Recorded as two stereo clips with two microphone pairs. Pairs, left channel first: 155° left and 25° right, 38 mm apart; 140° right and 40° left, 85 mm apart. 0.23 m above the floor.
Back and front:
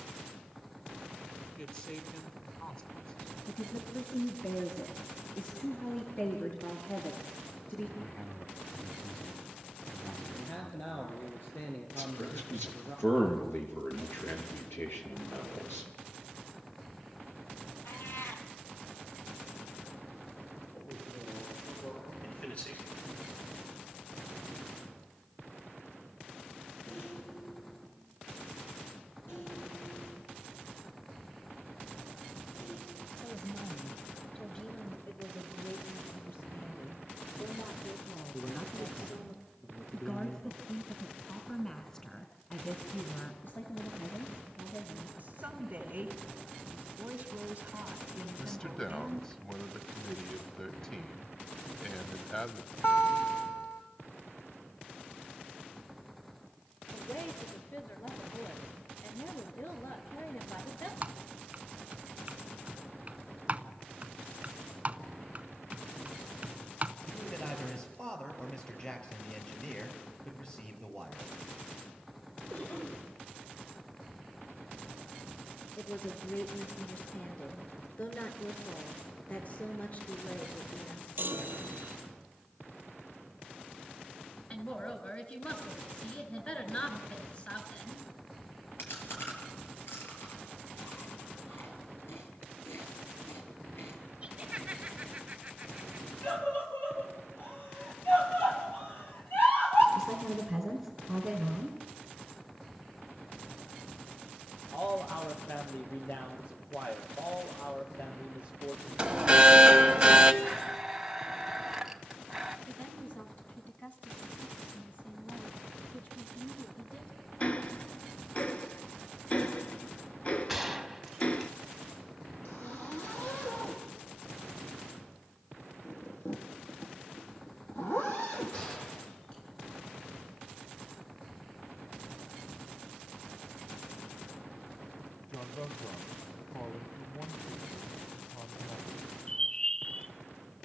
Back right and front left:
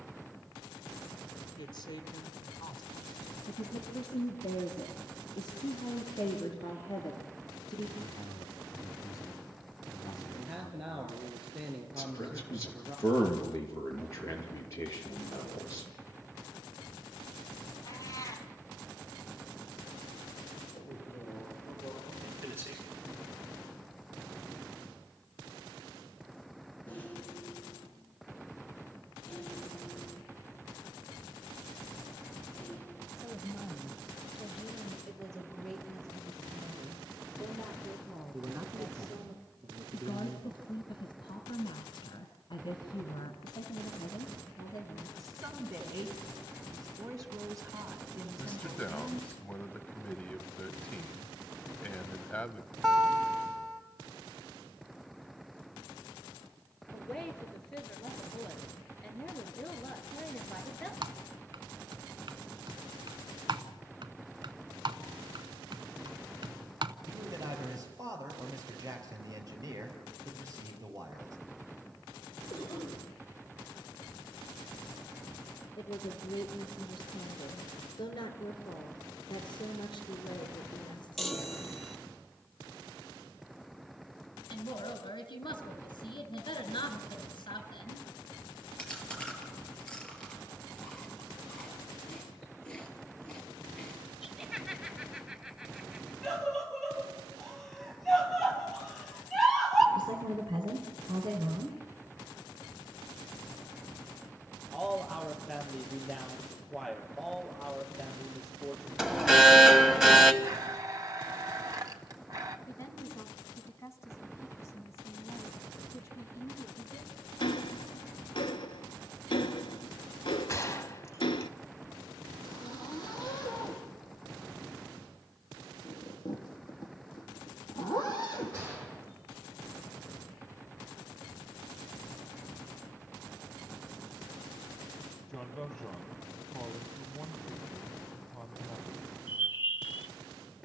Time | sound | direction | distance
1.6 | a woman speaking | 150° right | 2.5 m
3.5 | a woman speaking | 175° right | 3.5 m
8.0 | a man speaking | 165° right | 2.5 m
10.3 | a man speaking | 120° left | 4 m
12.0 | a man speaking | 170° left | 5 m
17.9 | a cat meowing | 170° left | 1.9 m
20.7 | a man speaking | 170° left | 8.5 m
22.2 | a man speaking | 100° left | 2.5 m
26.9 | a rattle | 155° left | 4 m
33.2 | a woman speaking | 115° left | 1.1 m
35.0 | a woman speaking | 140° left | 4.5 m
38.3 | a man speaking | 95° left | 2 m
39.9 | a woman speaking | 135° right | 2.0 m
43.4 | a woman speaking | 175° right | 3.5 m
45.2 | a woman speaking | 10° left | 1.8 m
48.4 | a man speaking | 170° right | 0.9 m
52.8 | a guitar | 135° left | 3 m
56.9 | a woman speaking | 140° left | 3.5 m
61.0 | typing on a keyboard | 25° left | 0.8 m
67.1 | a man speaking | 90° left | 5 m
72.5 | a cough | 170° right | 9 m
75.8 | a woman speaking | 160° right | 3.5 m
81.2 | a chime | 50° right | 0.9 m
84.5 | a woman speaking | 155° right | 3.5 m
88.8 | chewing | 145° left | 4 m
94.2 | laughter | 35° right | 1.7 m
96.2 | a scream | 135° left | 6.5 m
100.0 | a woman speaking | 65° left | 2.5 m
104.7 | a man speaking | 135° left | 4.5 m
109.0 | an alarm | 35° right | 1.4 m
110.4 | a blender | 55° left | 1.4 m
112.7 | a woman speaking | 175° left | 2 m
117.4 | ticking | 155° right | 0.7 m
120.5 | a gunshot | 110° right | 1.1 m
122.5 | a zipper | straight behind | 4.5 m
128.5 | a gunshot | 100° left | 7 m
135.3 | a man speaking | 145° left | 1.4 m
139.3 | a bird | 140° right | 0.5 m